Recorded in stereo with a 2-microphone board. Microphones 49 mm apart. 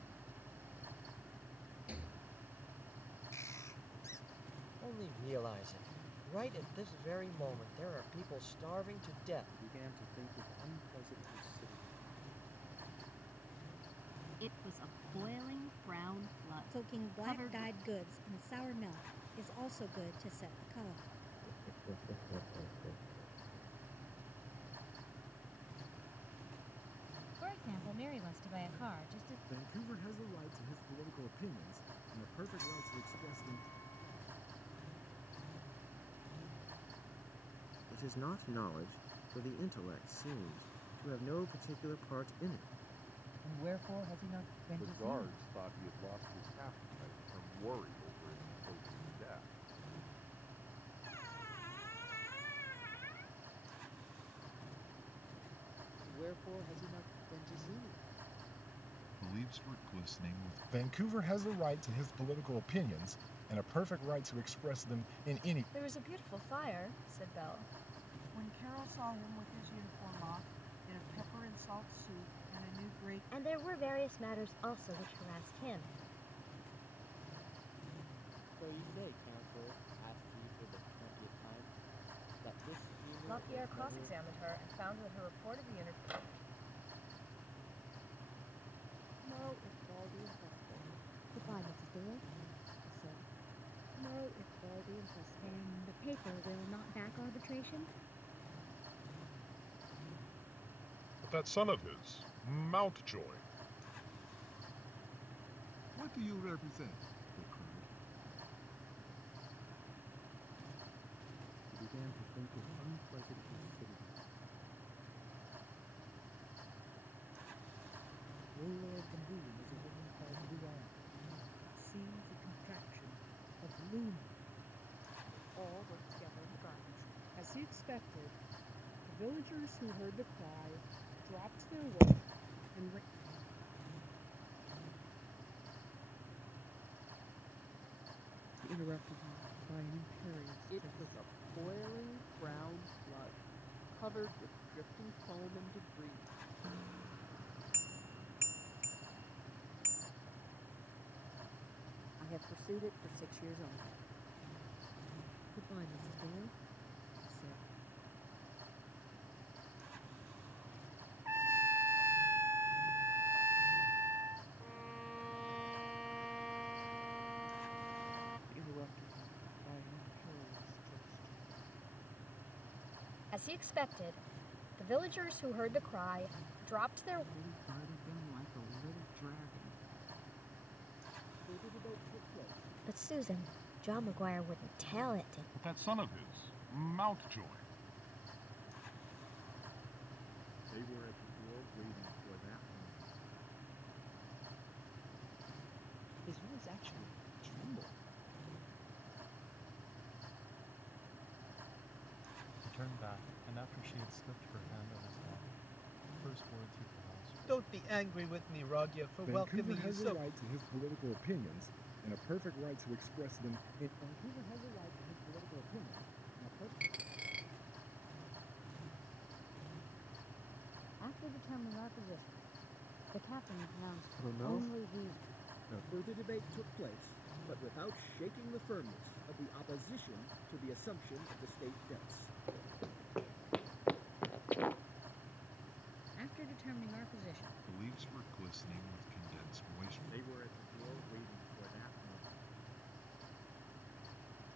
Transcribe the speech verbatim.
Only realize it. Right at this very moment, there are people starving to death. I began to think with unpleasant lucidity. It was a boiling brown flood. Cooking black dyed goods in sour milk is also good to set the color. For example, Mary wants to buy a car just to... Vancouver has the right to his political opinions and the perfect right to express them. It is not knowledge, for the intellect seems to have no particular part in it. And wherefore has he not been The guards thought he had lost his appetite from worry over his approaching death. Wherefore has he not been to see me? Believes for glistening with... Vancouver has the right to his political opinions and a perfect right to express them in any... There was a beautiful fire, said Belle. When Carol saw him with his uniform off, in a pepper and salt suit and a new great... And there were various matters also which harassed him. So you say, Counsel, asked he for the twentieth time, that this steamer... LaPierre cross-examined her and found that her report of the interview... No, it's Baldy and Pesco. Goodbye, Missus Doyle, he said. No, it's Baldy and Pesco. And the paper will not back arbitration? But that son of his, Mountjoy. What do you represent? They cried. He began to think with unpleasant lucidity. Lord Benboom is a woman called Luana. It seems a contraction of Luna. They all worked together in the gardens. As he expected, the villagers who heard the cry dropped their work and ran. He interrupted him by an imperious It gesture. was a boiling brown flood, covered with drifting foam and debris. I have pursued it for six years only. Goodbye, Missus Doyle, he said. As he expected, the villagers who heard the cry dropped their... They guarded them like a little dragon. Where did it take place? But Susan, John McGuire wouldn't tell it to... But that son of his, Mountjoy. They were at the door waiting for that moment. His voice actually trembled. Turned back, and after she had slipped her hand on his arm, the first words he pronounced were... Don't be angry with me, Raghya, for Vancouver welcoming you so... Vancouver has a right to his political opinions, and a perfect right to express them in... Vancouver has a right to his political opinions, and a perfect... After determining our position, the captain pronounced only reason. A further debate took place, but without shaking the firmness of the opposition to the assumption of the state debts. After determining our position, the leaves were glistening with condensed moisture. They were at the door waiting for that moment.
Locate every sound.
1.9 s a rattle: 25° right (ahead or behind)
3.3 s a bird: 80° left
4.8 s a man speaking: 15° left (ahead or behind)
9.5 s a man speaking: 25° right (ahead or behind)
14.4 s a woman speaking: 50° right (ahead or behind)
16.7 s a woman speaking: 5° left (ahead or behind)
21.4 s laughter: 45° left (ahead or behind)
27.4 s a woman speaking: 20° right (ahead or behind)
29.5 s a man speaking: 70° left (ahead or behind)
32.6 s a bell: 75° left (ahead or behind)
37.9 s a man speaking: 70° left (ahead or behind)
43.4 s a man speaking: 40° right (ahead or behind)
44.8 s a man speaking: 25° right (ahead or behind)
51.0 s a squeak: 65° left (ahead or behind)
56.0 s a man speaking: 10° right (ahead or behind)
59.2 s a man speaking: 5° left (ahead or behind)
60.7 s a man speaking: 5° right (ahead or behind)
65.7 s a woman speaking: 10° left (ahead or behind)
68.3 s a woman speaking: 50° right (ahead or behind)
73.3 s a woman speaking: 30° left (ahead or behind)
78.6 s a man speaking: 65° left (ahead or behind)
83.3 s a woman speaking: 40° right (ahead or behind)
86.0 s a microwave: 35° right (ahead or behind)
89.2 s a woman speaking: 30° right (ahead or behind)
91.3 s a woman speaking: 10° left (ahead or behind)
94.0 s a woman speaking: 70° right (ahead or behind)
95.4 s a woman speaking: 40° left (ahead or behind)
101.2 s a man speaking: 5° left (ahead or behind)
106.0 s a man speaking: 10° right (ahead or behind)
111.7 s a man speaking: 45° right (ahead or behind)
118.5 s a man speaking: 45° right (ahead or behind)
125.3 s a woman speaking: 80° left
127.4 s a woman speaking: 65° right (ahead or behind)
132.0 s a thud: 70° right (ahead or behind)
138.6 s a woman speaking: 75° right (ahead or behind)
140.7 s a woman speaking: 45° left (ahead or behind)
146.6 s a bicycle bell: 55° right (ahead or behind)
152.2 s a woman speaking: 25° right (ahead or behind)
155.6 s a woman speaking: 10° left (ahead or behind)
161.2 s a trumpet: 65° right (ahead or behind)
164.6 s a violin: 10° right (ahead or behind)
168.5 s a woman speaking: 65° left (ahead or behind)
173.3 s a woman speaking: 35° right (ahead or behind)
177.3 s a woman speaking: 35° right (ahead or behind)
181.5 s a man speaking: 80° left
182.9 s a woman speaking: 20° right (ahead or behind)
185.6 s a man speaking: 40° right (ahead or behind)
190.7 s a man speaking: 65° left (ahead or behind)
196.3 s a man speaking: 15° left (ahead or behind)
202.6 s a man speaking: 15° left (ahead or behind)
207.5 s a man speaking: 5° left (ahead or behind)
209.2 s a man speaking: 60° right (ahead or behind)
214.0 s a man speaking: 65° left (ahead or behind)
216.8 s a dropped coin: 30° right (ahead or behind)
221.0 s a man speaking: 80° left
224.2 s a man speaking: 80° left
225.9 s a man speaking: 45° left (ahead or behind)
232.5 s running footsteps: 50° right (ahead or behind); by 234.8 s 35° left (ahead or behind)
236.2 s a man speaking: 5° right (ahead or behind)
237.7 s a man speaking: 5° left (ahead or behind)
240.1 s a man speaking: 60° left (ahead or behind)